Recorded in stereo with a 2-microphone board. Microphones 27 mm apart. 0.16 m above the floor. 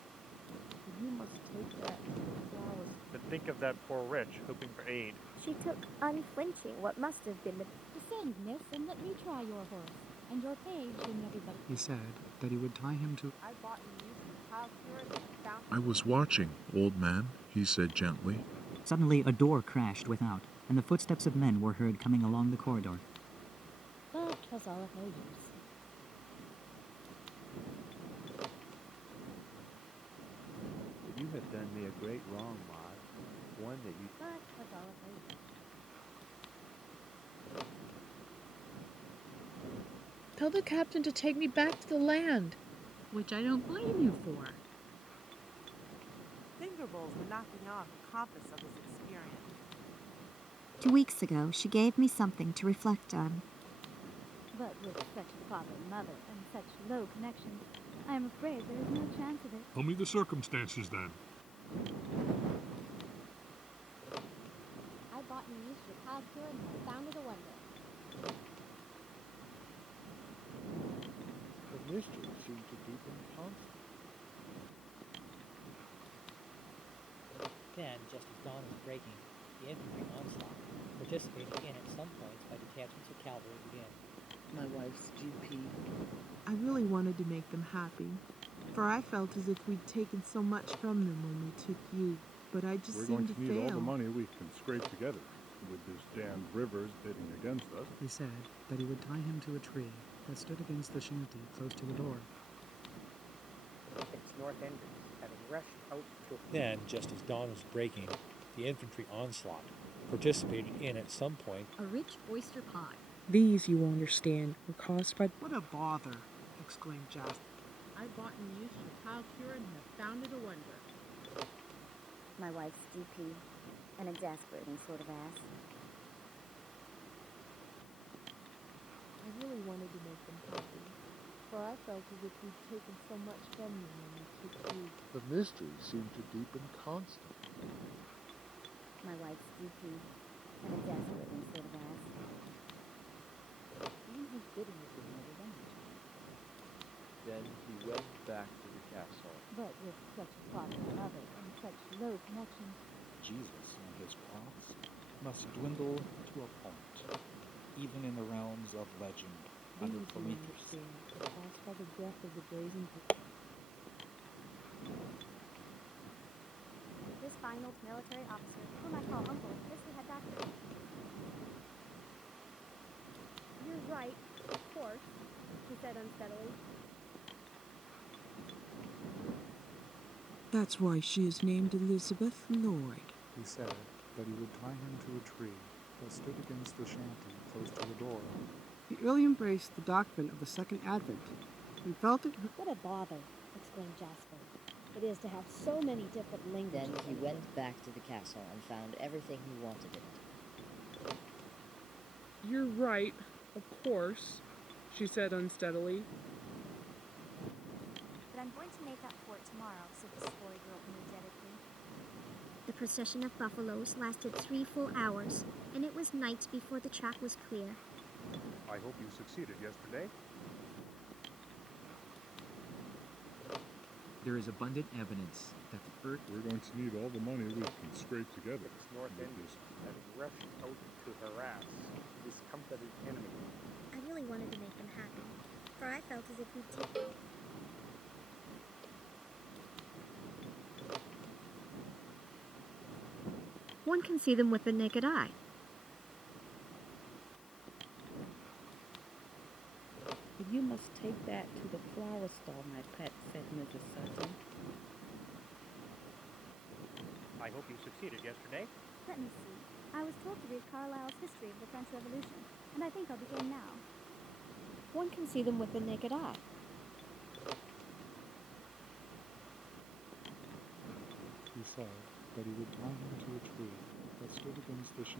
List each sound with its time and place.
0.9 s a woman speaking: 80° right
3.1 s a man speaking: 45° right (ahead or behind)
5.4 s a woman speaking: 80° right
7.9 s a woman speaking: 60° right (ahead or behind)
11.7 s a man speaking: 35° right (ahead or behind)
13.4 s a woman speaking: 75° right (ahead or behind)
15.7 s a man speaking: 35° right (ahead or behind)
18.9 s a man speaking: 25° left (ahead or behind)
24.1 s a woman speaking: 55° left (ahead or behind)
31.1 s a man speaking: 10° left (ahead or behind)
34.2 s a woman speaking: 55° right (ahead or behind)
40.4 s a woman speaking: 10° right (ahead or behind)
43.1 s a woman speaking: 40° right (ahead or behind)
46.6 s a woman speaking: 5° left (ahead or behind)
50.8 s a woman speaking: 10° left (ahead or behind)
54.5 s a woman speaking: 60° right (ahead or behind)
59.8 s a man speaking: 25° left (ahead or behind)
65.1 s a woman speaking: 50° right (ahead or behind)
71.7 s a man speaking: 65° right (ahead or behind)
77.8 s a man speaking: 50° left (ahead or behind)
84.5 s a woman speaking: 50° left (ahead or behind)
86.5 s a woman speaking: 40° right (ahead or behind)
92.9 s a man speaking: 40° right (ahead or behind)
98.0 s a man speaking: centre (ahead or behind)
104.1 s a man speaking: 65° right (ahead or behind)
106.5 s a man speaking: 5° left (ahead or behind)
111.8 s a woman speaking: 15° right (ahead or behind)
113.3 s a woman speaking: 60° left (ahead or behind)
115.4 s a woman speaking: 25° right (ahead or behind)
118.0 s a woman speaking: 50° right (ahead or behind)
122.4 s a woman speaking: 65° right (ahead or behind)
129.2 s a woman speaking: 50° right (ahead or behind)
135.1 s a man speaking: 45° right (ahead or behind)
139.0 s a woman speaking: 80° right
144.1 s a man speaking: 5° left (ahead or behind)
147.2 s a man speaking: 45° right (ahead or behind)
149.5 s a woman speaking: 65° right (ahead or behind)
153.2 s a man speaking: 70° left (ahead or behind)
159.8 s a woman speaking: 70° right (ahead or behind)
163.1 s tapping: 75° left (ahead or behind)
167.2 s a woman speaking: 60° left (ahead or behind)
173.6 s a woman speaking: 70° right (ahead or behind)
180.5 s a woman speaking: 15° left (ahead or behind)
183.3 s a man speaking: 5° left (ahead or behind)
188.9 s a man speaking: 5° left (ahead or behind)
192.6 s a woman speaking: 10° left (ahead or behind)
196.7 s a man speaking: 10° right (ahead or behind)
202.4 s a woman speaking: 55° left (ahead or behind)
208.3 s a woman speaking: 20° left (ahead or behind)
212.7 s a woman speaking: 50° right (ahead or behind)
218.7 s a man speaking: centre (ahead or behind)
224.2 s a man speaking: 35° left (ahead or behind)
226.3 s a man speaking: 5° right (ahead or behind)
228.6 s a man speaking: 65° right (ahead or behind)
233.9 s a woman speaking: 20° left (ahead or behind)
236.9 s a cowbell: 5° left (ahead or behind)
243.9 s a woman speaking: 45° right (ahead or behind)
250.4 s a woman speaking: 50° left (ahead or behind)
257.4 s a man speaking: 30° right (ahead or behind)
259.1 s a woman speaking: 15° right (ahead or behind)
264.9 s a woman speaking: 5° left (ahead or behind)
271.5 s a man speaking: 70° right (ahead or behind)